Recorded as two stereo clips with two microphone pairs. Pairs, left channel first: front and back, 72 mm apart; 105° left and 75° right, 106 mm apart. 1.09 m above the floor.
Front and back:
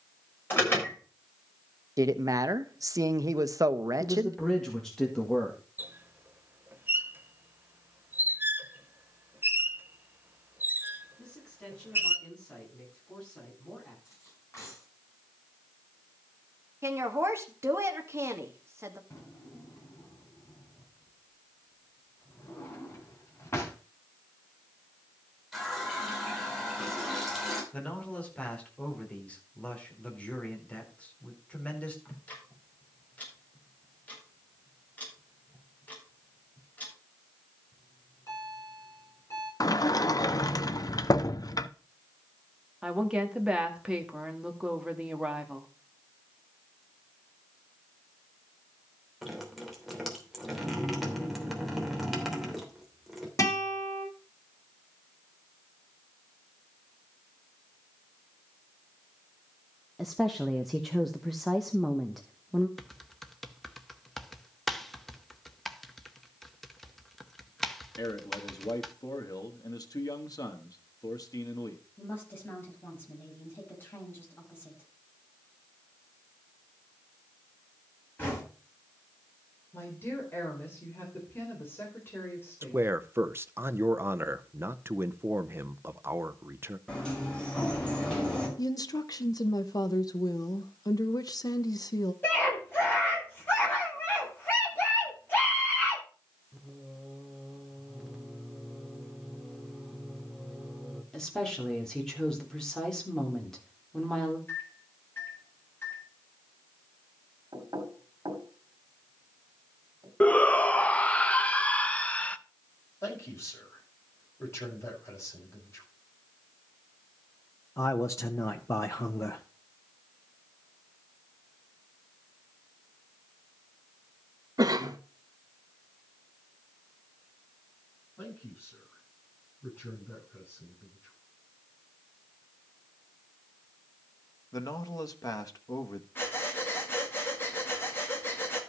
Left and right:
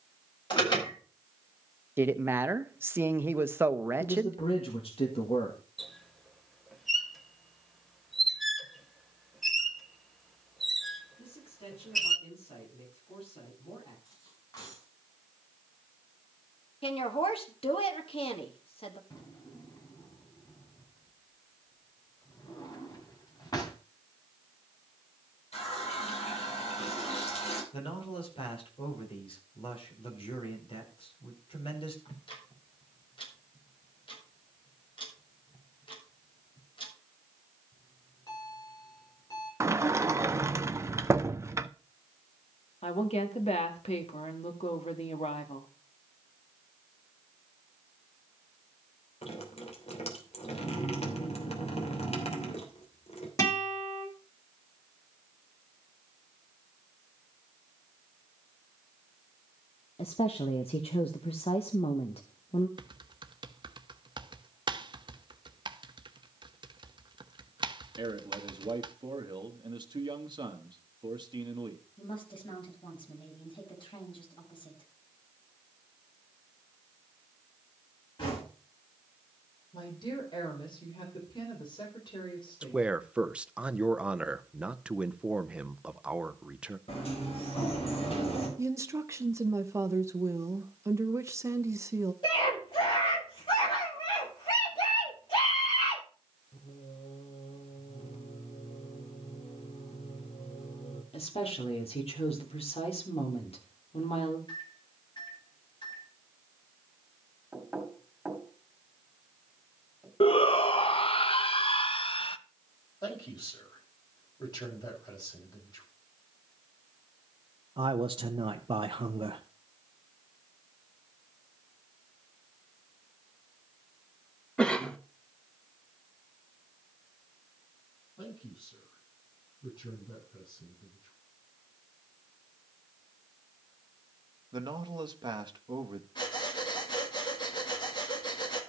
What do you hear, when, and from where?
0.5 s an alarm: 65° left, 6.5 m
2.0 s a woman speaking: 145° right, 0.8 m
4.0 s a man speaking: 85° left, 1.7 m
5.8 s a squeak: 165° right, 0.9 m
11.2 s a man speaking: 80° left, 9 m
14.1 s cutlery clinking: 55° left, 6.5 m
16.8 s a woman speaking: 130° left, 1.8 m
19.1 s a drawer: 55° left, 3 m
25.5 s a running tap: 90° left, 6 m
27.7 s a man speaking: 75° left, 4 m
32.0 s ticking: 70° left, 4.5 m
37.7 s a bell: 55° left, 7 m
39.6 s a sliding door: 15° right, 0.6 m
42.8 s a woman speaking: 105° left, 1.9 m
49.2 s dripping: 95° left, 3 m
53.4 s a guitar: 50° left, 4 m
60.0 s a woman speaking: 95° left, 1.0 m
62.8 s typing on a keyboard: 85° right, 0.9 m
68.0 s a man speaking: 30° right, 1.6 m
72.0 s a woman speaking: 65° left, 5.5 m
78.2 s knocking: 70° left, 7.5 m
79.7 s a woman speaking: 60° left, 4 m
82.6 s a man speaking: 150° right, 0.6 m
86.9 s a sliding door: 80° left, 5 m
88.6 s a woman speaking: 15° right, 1.0 m
92.2 s a scream: 70° left, 9 m
96.5 s singing: 95° left, 1.9 m
101.1 s a woman speaking: 85° left, 3.5 m
104.5 s a microwave: 65° left, 4.5 m
107.5 s knocking: 155° right, 1.8 m
110.2 s a shout: 75° left, 0.6 m
113.0 s a man speaking: 55° left, 5.5 m
117.8 s a man speaking: 45° right, 0.6 m
124.6 s a cough: 175° right, 1.0 m
128.2 s a man speaking: 60° left, 9.5 m
134.5 s a man speaking: 30° right, 1.4 m
136.2 s breathing: 60° left, 1.9 m